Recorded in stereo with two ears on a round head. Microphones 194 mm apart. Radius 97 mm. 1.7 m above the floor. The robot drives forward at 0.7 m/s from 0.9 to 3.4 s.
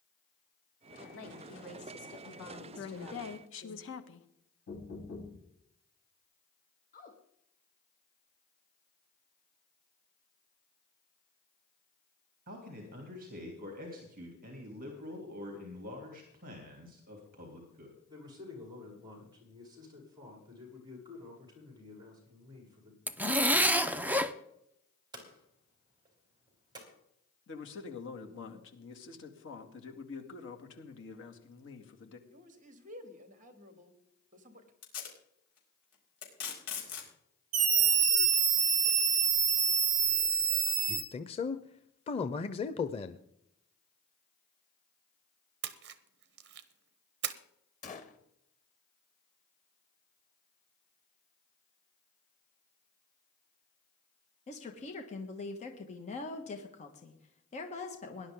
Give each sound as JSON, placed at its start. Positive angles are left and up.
{"t": 1.0, "sound": "a woman speaking", "side_deg": 70, "distance_m": 6.0}
{"t": 2.8, "sound": "a woman speaking", "side_deg": 70, "distance_m": 1.5}
{"t": 4.7, "sound": "knocking", "side_deg": 70, "distance_m": 7.5}
{"t": 6.9, "sound": "a woman speaking", "side_deg": 40, "distance_m": 1.3}
{"t": 12.5, "sound": "a man speaking", "side_deg": -45, "distance_m": 3.0}
{"t": 18.1, "sound": "a man speaking", "side_deg": -20, "distance_m": 7.0}
{"t": 23.1, "sound": "a zipper", "side_deg": -10, "distance_m": 0.7}
{"t": 25.1, "sound": "hammering", "side_deg": -20, "distance_m": 4.0}
{"t": 27.5, "sound": "a man speaking", "side_deg": 60, "distance_m": 2.5}
{"t": 32.3, "sound": "a man speaking", "side_deg": -35, "distance_m": 2.5}
{"t": 34.8, "sound": "tape being pulled", "side_deg": 75, "distance_m": 5.0}
{"t": 37.5, "sound": "a scream", "side_deg": -35, "distance_m": 3.0}
{"t": 40.9, "sound": "a man speaking", "side_deg": 25, "distance_m": 0.6}
{"t": 45.6, "sound": "a splash", "side_deg": -50, "distance_m": 0.9}
{"t": 47.8, "sound": "a gunshot", "side_deg": 35, "distance_m": 1.3}
{"t": 54.5, "sound": "a woman speaking", "side_deg": 35, "distance_m": 1.5}